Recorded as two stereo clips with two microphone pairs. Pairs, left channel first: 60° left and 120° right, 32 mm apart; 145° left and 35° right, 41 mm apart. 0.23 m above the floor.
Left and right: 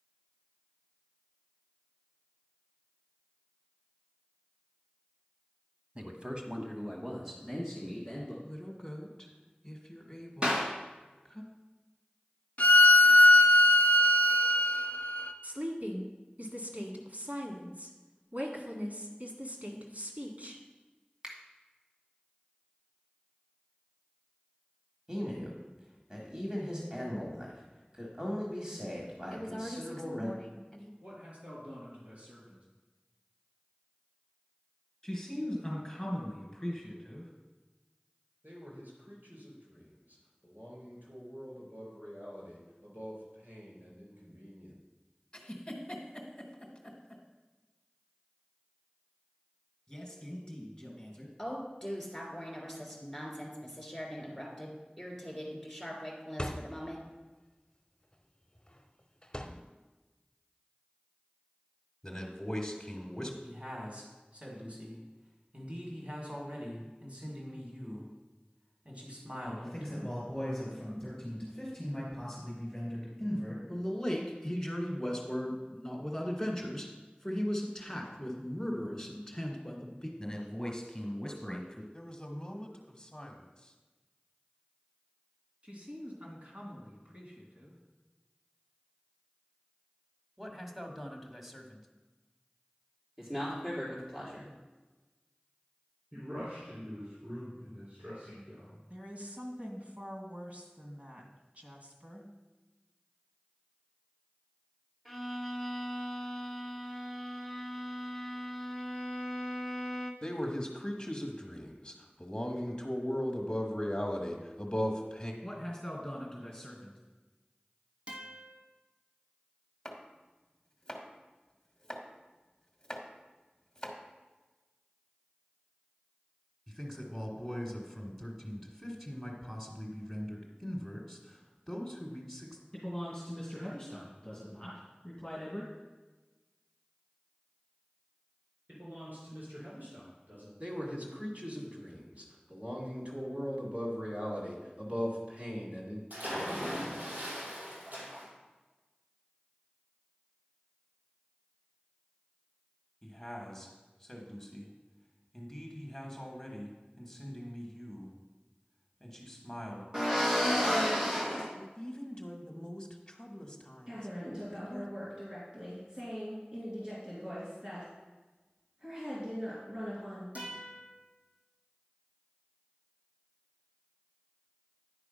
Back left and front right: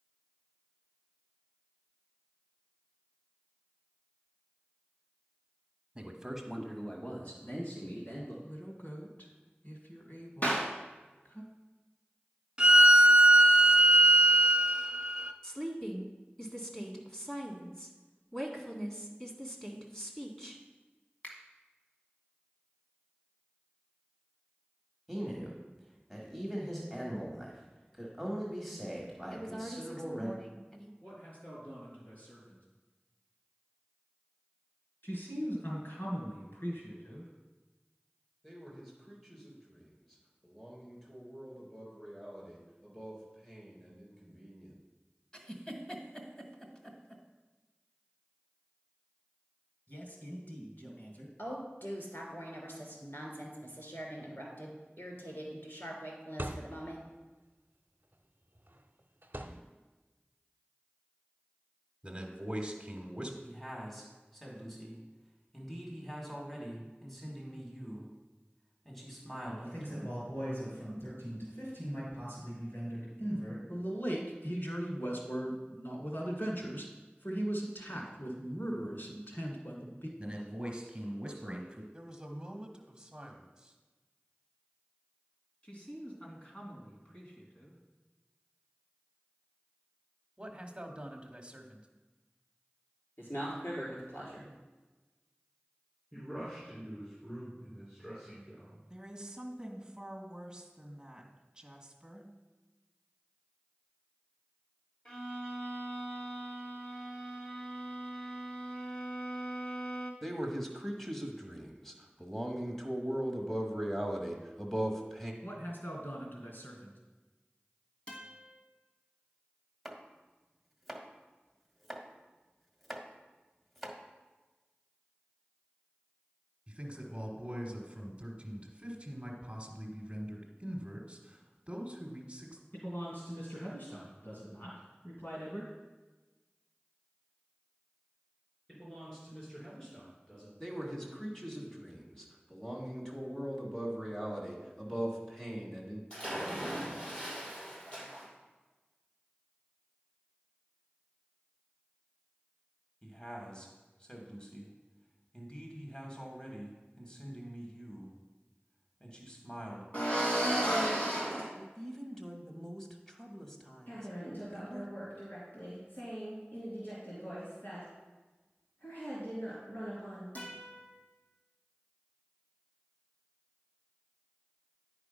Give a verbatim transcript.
They would first wonder who I was, then see me, then look. Little goat, if you're able, come. Sleeping is the state of silence. Wakefulness is the state of speech. He knew that even his animal life could only be saved by It a was already six in considerable the rem- morning, and he What hast thou done unto thy servant? She seems uncommonly appreciative. They were his creatures of dreams, belonging to a world above reality, above pain and inconvenience. Yes, indeed, Jill answered. Oh, do stop worrying over such nonsense, Missus Sheridan interrupted, irritated into sharp wakefulness for the moment. Then a voice came whispering. He has, said Lucy. Indeed he has already, in sending me you. And she smiled. He thinks that while boys of from thirteen to fifteen might possibly be rendered invert. From the lake he journeyed westward, not without adventures, for he was attacked with murderous intent by the beast. Then a voice came whispering through. There was a moment of silence. She seems uncommonly appreciative. What hast thou done unto thy servant? His mouth quivered with pleasure. He rushed into his room in his dressing gown. There is something far worse than that, Jasper. They were his creatures of dreams, belonging to a world above reality, above pain. What hast thou done unto thy servant? He thinks that while boys of from thirteen to fifteen might possibly be rendered inverts, those who reach six... It belongs to Mister Heatherstone, does it not? Replied Edward. It belongs to Mister Heatherstone, does it? They were his creatures of dreams, belonging to a world above reality, above pain and... In- He has, said Lucy. Indeed he has already, in sending me you. And she smiled. Even during the most troublous times. Catherine took up her work directly, saying in a dejected voice that her head did not run upon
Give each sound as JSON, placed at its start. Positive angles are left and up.
{"t": 6.0, "sound": "a man speaking", "azimuth_deg": -85, "distance_m": 1.2}
{"t": 8.4, "sound": "a woman speaking", "azimuth_deg": 130, "distance_m": 1.8}
{"t": 10.4, "sound": "a clap", "azimuth_deg": -175, "distance_m": 2.0}
{"t": 12.6, "sound": "a violin", "azimuth_deg": 35, "distance_m": 0.7}
{"t": 15.4, "sound": "a woman speaking", "azimuth_deg": -145, "distance_m": 1.7}
{"t": 21.2, "sound": "a finger snap", "azimuth_deg": 180, "distance_m": 1.5}
{"t": 25.1, "sound": "a man speaking", "azimuth_deg": -135, "distance_m": 1.5}
{"t": 29.3, "sound": "a woman speaking", "azimuth_deg": 140, "distance_m": 0.9}
{"t": 31.0, "sound": "a man speaking", "azimuth_deg": -170, "distance_m": 4.5}
{"t": 35.0, "sound": "a man speaking", "azimuth_deg": 135, "distance_m": 3.0}
{"t": 38.4, "sound": "a man speaking", "azimuth_deg": -140, "distance_m": 4.0}
{"t": 45.3, "sound": "a giggle", "azimuth_deg": 100, "distance_m": 1.2}
{"t": 49.9, "sound": "a man speaking", "azimuth_deg": 130, "distance_m": 2.0}
{"t": 51.4, "sound": "a woman speaking", "azimuth_deg": 145, "distance_m": 2.5}
{"t": 56.4, "sound": "a thud", "azimuth_deg": -5, "distance_m": 0.8}
{"t": 62.0, "sound": "a man speaking", "azimuth_deg": -15, "distance_m": 1.2}
{"t": 63.4, "sound": "a man speaking", "azimuth_deg": -135, "distance_m": 2.0}
{"t": 69.6, "sound": "a man speaking", "azimuth_deg": 140, "distance_m": 4.0}
{"t": 73.7, "sound": "a man speaking", "azimuth_deg": 135, "distance_m": 1.9}
{"t": 80.2, "sound": "a man speaking", "azimuth_deg": 10, "distance_m": 1.7}
{"t": 81.9, "sound": "a man speaking", "azimuth_deg": 25, "distance_m": 1.1}
{"t": 85.6, "sound": "a man speaking", "azimuth_deg": -165, "distance_m": 2.5}
{"t": 90.4, "sound": "a man speaking", "azimuth_deg": -45, "distance_m": 1.0}
{"t": 93.2, "sound": "a man speaking", "azimuth_deg": 160, "distance_m": 4.0}
{"t": 96.1, "sound": "a man speaking", "azimuth_deg": -145, "distance_m": 3.5}
{"t": 98.9, "sound": "a woman speaking", "azimuth_deg": -110, "distance_m": 2.0}
{"t": 105.0, "sound": "a violin", "azimuth_deg": 160, "distance_m": 1.4}
{"t": 110.2, "sound": "a man speaking", "azimuth_deg": 70, "distance_m": 1.2}
{"t": 115.4, "sound": "a man speaking", "azimuth_deg": 130, "distance_m": 3.5}
{"t": 118.1, "sound": "a guitar", "azimuth_deg": -160, "distance_m": 1.7}
{"t": 119.8, "sound": "chopping", "azimuth_deg": 65, "distance_m": 1.2}
{"t": 126.7, "sound": "a man speaking", "azimuth_deg": -40, "distance_m": 1.5}
{"t": 132.7, "sound": "a man speaking", "azimuth_deg": 125, "distance_m": 2.5}
{"t": 138.7, "sound": "a man speaking", "azimuth_deg": -145, "distance_m": 3.5}
{"t": 140.6, "sound": "a man speaking", "azimuth_deg": -145, "distance_m": 2.0}
{"t": 146.1, "sound": "a splash", "azimuth_deg": -155, "distance_m": 4.5}
{"t": 153.0, "sound": "a man speaking", "azimuth_deg": 120, "distance_m": 1.3}
{"t": 159.9, "sound": "a drill", "azimuth_deg": -175, "distance_m": 2.5}
{"t": 161.6, "sound": "a woman speaking", "azimuth_deg": 80, "distance_m": 1.1}
{"t": 163.9, "sound": "a woman speaking", "azimuth_deg": 170, "distance_m": 3.0}
{"t": 170.3, "sound": "a guitar", "azimuth_deg": -165, "distance_m": 4.5}